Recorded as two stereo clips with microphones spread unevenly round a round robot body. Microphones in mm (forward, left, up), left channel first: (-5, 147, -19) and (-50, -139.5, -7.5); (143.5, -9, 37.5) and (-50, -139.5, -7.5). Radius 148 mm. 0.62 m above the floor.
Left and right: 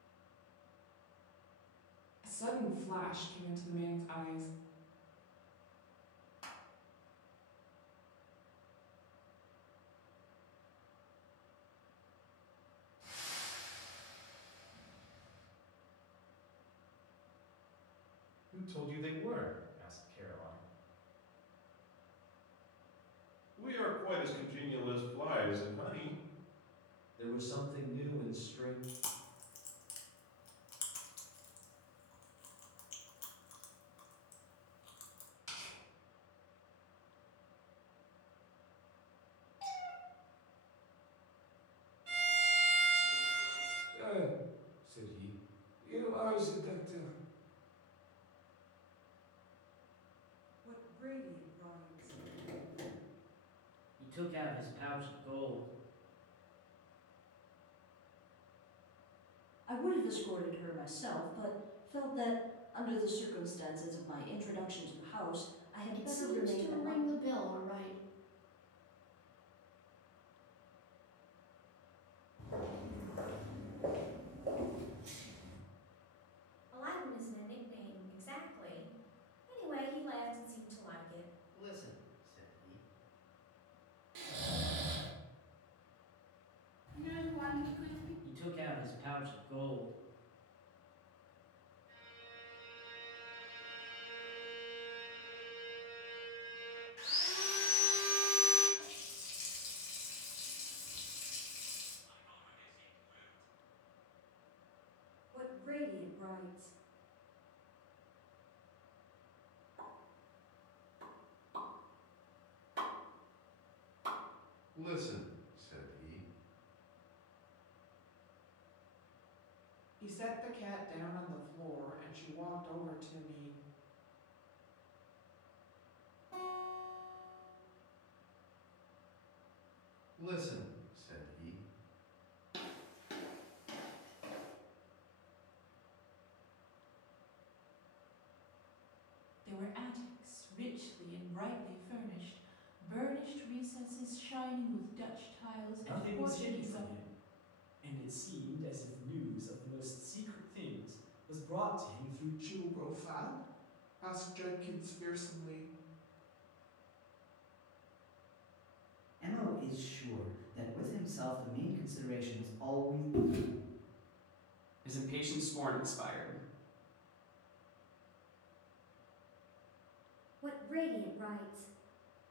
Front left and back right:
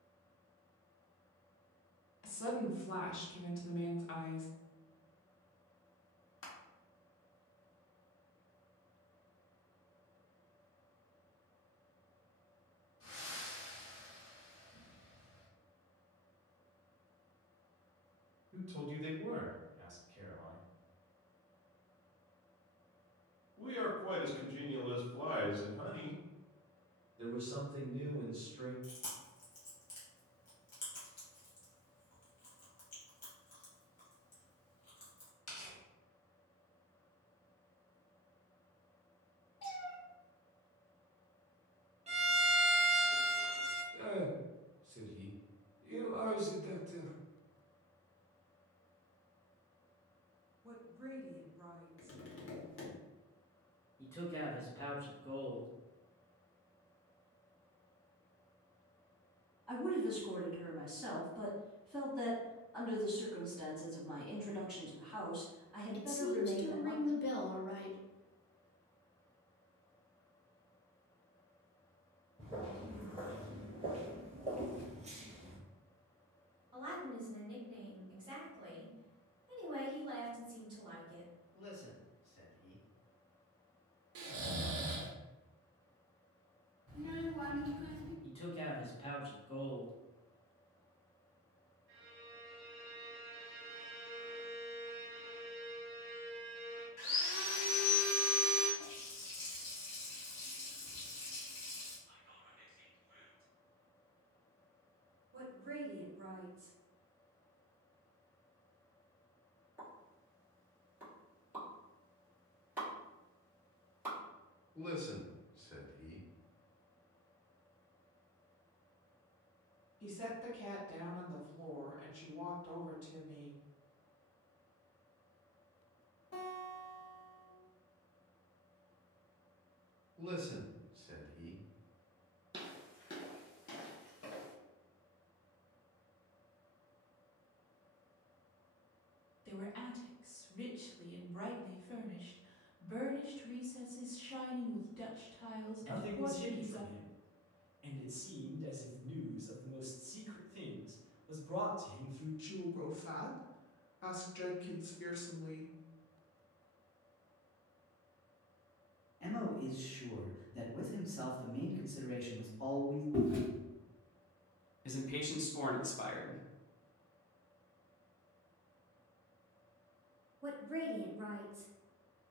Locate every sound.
2.2 s a woman speaking: 40° left, 0.7 m
6.4 s crushing: 20° left, 0.7 m
13.0 s breathing: 55° left, 1.5 m
18.5 s a man speaking: 145° right, 1.0 m
23.6 s a man speaking: 110° left, 0.8 m
27.2 s a man speaking: 160° left, 0.9 m
28.8 s chewing: 75° left, 0.6 m
35.5 s tearing paper: 20° right, 1.5 m
39.6 s a cat meowing: 70° left, 0.8 m
42.1 s a violin: 95° right, 0.7 m
43.9 s a man speaking: 135° right, 0.9 m
50.6 s a woman speaking: 100° right, 0.7 m
52.0 s tapping: 5° left, 0.9 m
54.0 s a man speaking: 55° right, 0.9 m
59.7 s a woman speaking: 135° left, 1.5 m
65.9 s a woman speaking: 20° left, 0.6 m
72.4 s footsteps: 115° left, 1.1 m; by 75.6 s 80° right, 1.1 m
74.6 s chewing: 110° left, 0.8 m
76.7 s a woman speaking: 160° left, 0.9 m
81.5 s a man speaking: 60° left, 1.4 m
84.2 s snoring: 115° right, 0.6 m
86.9 s a child speaking: 135° left, 1.2 m
88.2 s a man speaking: 25° right, 0.9 m
91.9 s a violin: 160° right, 1.0 m
97.0 s sawing: 55° left, 1.1 m
98.8 s a running tap: 75° left, 0.7 m
102.1 s whispering: 120° right, 1.2 m
105.3 s a woman speaking: 155° right, 0.8 m
109.8 s a pop: 90° right, 1.2 m
114.8 s a man speaking: 55° right, 1.2 m
120.0 s a woman speaking: 55° left, 1.6 m
126.3 s a guitar: 15° left, 1.1 m
130.2 s a man speaking: 85° right, 1.1 m
132.5 s footsteps: 80° right, 0.6 m; by 134.5 s 55° left, 1.4 m
139.4 s a woman speaking: 50° left, 1.6 m
145.8 s a man speaking: 135° right, 1.2 m
152.4 s a woman speaking: 20° left, 0.6 m
159.2 s a man speaking: 30° right, 1.5 m
163.1 s chewing: 125° left, 1.2 m
164.8 s a man speaking: 15° right, 0.6 m
170.4 s a woman speaking: 125° right, 0.5 m